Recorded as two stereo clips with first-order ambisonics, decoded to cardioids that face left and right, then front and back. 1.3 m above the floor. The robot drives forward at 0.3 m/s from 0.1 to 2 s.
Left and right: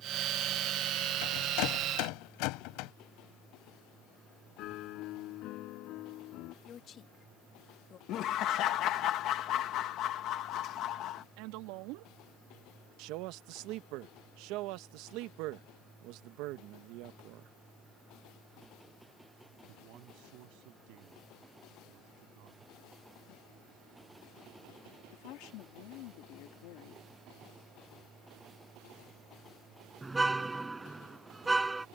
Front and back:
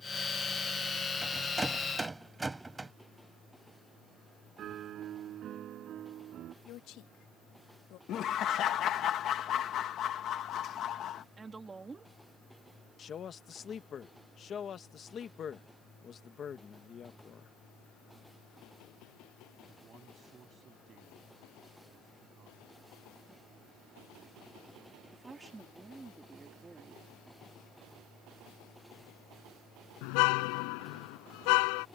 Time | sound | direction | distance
1.2 | a rattle | 95° left | ?
4.6 | a piano | 125° left | ?
6.7 | a woman speaking | 35° left | ?
8.1 | laughter | 50° left | ?
11.4 | a woman speaking | 105° right | ?
13.0 | a man speaking | 60° right | ?
19.7 | a man speaking | 115° right | ?
25.1 | a woman speaking | 100° left | ?
30.0 | a car horn | 5° right | ?